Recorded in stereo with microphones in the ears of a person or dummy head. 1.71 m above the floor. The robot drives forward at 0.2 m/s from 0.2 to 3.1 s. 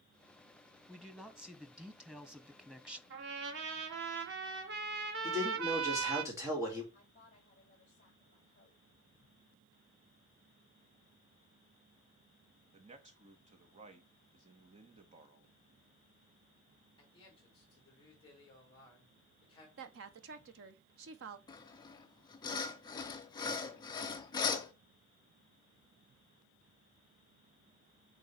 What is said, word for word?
We do not see the details of the connection. He didn't know just how to tell what he... The next group to the right is in Lindaborough. At the entrance to the Rue de Léonard, the cat... That path attracted her. She followed.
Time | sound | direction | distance
0.9 | a man speaking | 5° right (ahead or behind) | 1.1 m
3.1 | a trumpet | 75° right (ahead or behind) | 1.5 m
5.2 | a man speaking | 10° right (ahead or behind) | 3 m
6.9 | a woman speaking | 40° left (ahead or behind) | 3.5 m
12.7 | a man speaking | 35° right (ahead or behind) | 1.5 m
17.0 | a man speaking | 30° left (ahead or behind) | 4 m
19.8 | a woman speaking | 65° right (ahead or behind) | 1.0 m
21.5 | sawing | 30° left (ahead or behind) | 0.7 m